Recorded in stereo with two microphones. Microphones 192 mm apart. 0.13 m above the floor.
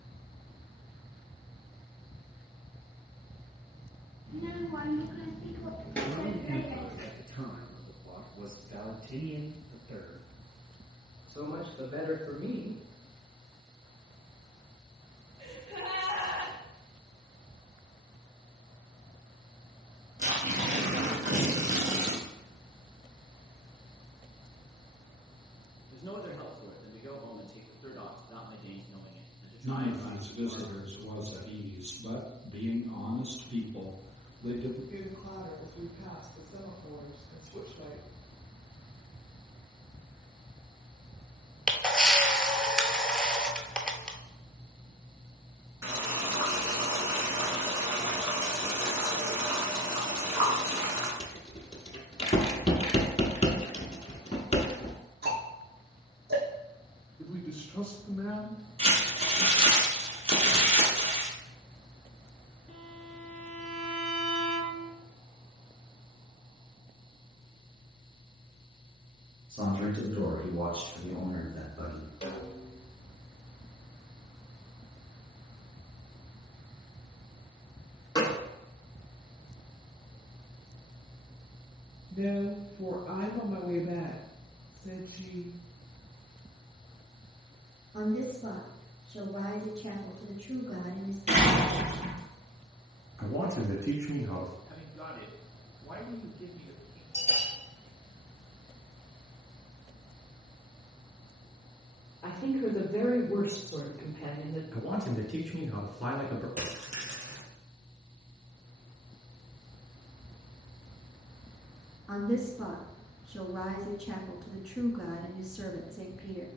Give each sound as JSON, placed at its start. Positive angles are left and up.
{"t": 4.3, "sound": "a child speaking", "side_deg": -30, "distance_m": 0.7}
{"t": 6.0, "sound": "a man speaking", "side_deg": -45, "distance_m": 1.7}
{"t": 11.3, "sound": "a man speaking", "side_deg": -25, "distance_m": 1.3}
{"t": 15.4, "sound": "a gasp", "side_deg": -30, "distance_m": 1.9}
{"t": 20.2, "sound": "tearing paper", "side_deg": -40, "distance_m": 1.4}
{"t": 25.9, "sound": "a man speaking", "side_deg": 20, "distance_m": 1.1}
{"t": 29.6, "sound": "a man speaking", "side_deg": -30, "distance_m": 1.6}
{"t": 34.9, "sound": "a woman speaking", "side_deg": -45, "distance_m": 2.5}
{"t": 41.7, "sound": "a camera shutter", "side_deg": 5, "distance_m": 0.5}
{"t": 45.8, "sound": "boiling", "side_deg": -15, "distance_m": 1.6}
{"t": 51.2, "sound": "a rattle", "side_deg": 35, "distance_m": 0.8}
{"t": 55.2, "sound": "ticking", "side_deg": -60, "distance_m": 1.9}
{"t": 57.2, "sound": "a man speaking", "side_deg": 5, "distance_m": 1.4}
{"t": 58.8, "sound": "crumpling", "side_deg": -30, "distance_m": 1.1}
{"t": 62.7, "sound": "a violin", "side_deg": 35, "distance_m": 1.4}
{"t": 69.5, "sound": "a man speaking", "side_deg": -25, "distance_m": 1.9}
{"t": 72.2, "sound": "a snare drum", "side_deg": 35, "distance_m": 1.0}
{"t": 78.2, "sound": "a gunshot", "side_deg": 20, "distance_m": 0.7}
{"t": 82.1, "sound": "a woman speaking", "side_deg": -50, "distance_m": 2.0}
{"t": 87.9, "sound": "a woman speaking", "side_deg": -30, "distance_m": 2.5}
{"t": 91.3, "sound": "a door slam", "side_deg": -40, "distance_m": 2.0}
{"t": 93.2, "sound": "a man speaking", "side_deg": -15, "distance_m": 1.2}
{"t": 94.7, "sound": "a man speaking", "side_deg": 0, "distance_m": 1.4}
{"t": 97.1, "sound": "a bell", "side_deg": -35, "distance_m": 2.0}
{"t": 102.2, "sound": "a woman speaking", "side_deg": 10, "distance_m": 2.0}
{"t": 104.7, "sound": "a man speaking", "side_deg": 0, "distance_m": 1.6}
{"t": 106.6, "sound": "a dropped coin", "side_deg": -40, "distance_m": 1.5}
{"t": 112.1, "sound": "a woman speaking", "side_deg": 0, "distance_m": 1.2}